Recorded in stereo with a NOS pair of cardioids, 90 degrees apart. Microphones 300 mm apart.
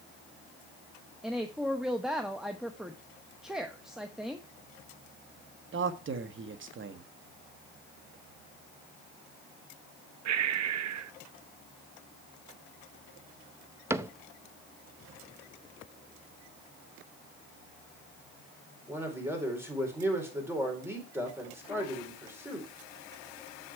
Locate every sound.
1.2 s a woman speaking: straight ahead, 0.8 m
5.7 s a man speaking: 40° right, 1.3 m
10.2 s breathing: 60° right, 0.8 m
13.9 s a cupboard door: 10° right, 0.6 m
18.9 s a man speaking: 10° right, 4.5 m